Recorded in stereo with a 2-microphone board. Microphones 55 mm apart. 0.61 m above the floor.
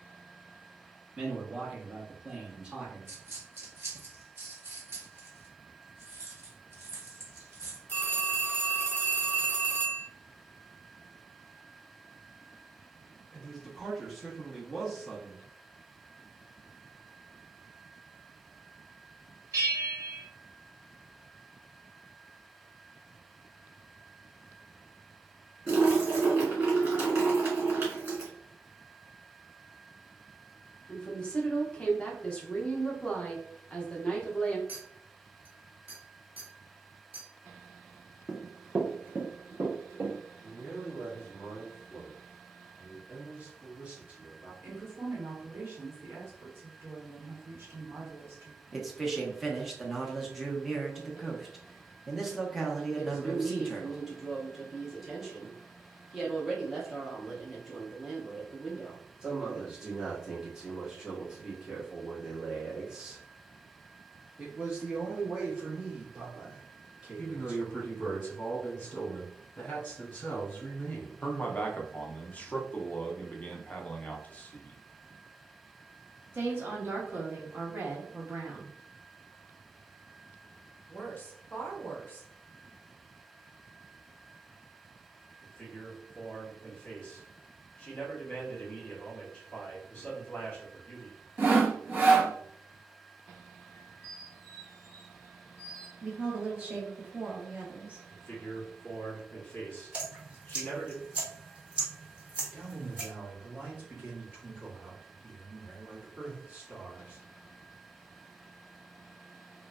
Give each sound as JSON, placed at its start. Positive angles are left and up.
{"t": 1.2, "sound": "a man speaking", "side_deg": -20, "distance_m": 0.7}
{"t": 3.1, "sound": "a dropped coin", "side_deg": -45, "distance_m": 1.4}
{"t": 7.9, "sound": "a phone ringing", "side_deg": 30, "distance_m": 0.7}
{"t": 13.3, "sound": "a man speaking", "side_deg": -5, "distance_m": 0.6}
{"t": 19.5, "sound": "a bell", "side_deg": -80, "distance_m": 1.0}
{"t": 25.7, "sound": "a splash", "side_deg": -40, "distance_m": 1.8}
{"t": 30.9, "sound": "a woman speaking", "side_deg": 15, "distance_m": 0.7}
{"t": 34.7, "sound": "a clink", "side_deg": -30, "distance_m": 0.9}
{"t": 38.3, "sound": "running footsteps", "side_deg": 10, "distance_m": 0.5}
{"t": 40.4, "sound": "a man speaking", "side_deg": -25, "distance_m": 1.2}
{"t": 44.6, "sound": "a woman speaking", "side_deg": -45, "distance_m": 1.1}
{"t": 48.7, "sound": "a man speaking", "side_deg": -5, "distance_m": 0.6}
{"t": 53.0, "sound": "a woman speaking", "side_deg": -5, "distance_m": 0.9}
{"t": 59.2, "sound": "a man speaking", "side_deg": -10, "distance_m": 1.1}
{"t": 64.4, "sound": "a man speaking", "side_deg": -20, "distance_m": 0.9}
{"t": 67.2, "sound": "a man speaking", "side_deg": 25, "distance_m": 1.3}
{"t": 71.2, "sound": "a man speaking", "side_deg": 25, "distance_m": 0.5}
{"t": 76.3, "sound": "a woman speaking", "side_deg": -40, "distance_m": 0.9}
{"t": 80.9, "sound": "a woman speaking", "side_deg": 30, "distance_m": 0.8}
{"t": 85.4, "sound": "a man speaking", "side_deg": 20, "distance_m": 1.3}
{"t": 91.4, "sound": "sawing", "side_deg": -35, "distance_m": 0.7}
{"t": 93.7, "sound": "a squeak", "side_deg": 50, "distance_m": 0.7}
{"t": 96.0, "sound": "a woman speaking", "side_deg": -25, "distance_m": 0.7}
{"t": 98.1, "sound": "a man speaking", "side_deg": 30, "distance_m": 1.2}
{"t": 99.9, "sound": "dripping", "side_deg": -25, "distance_m": 0.9}
{"t": 102.5, "sound": "a man speaking", "side_deg": -30, "distance_m": 1.2}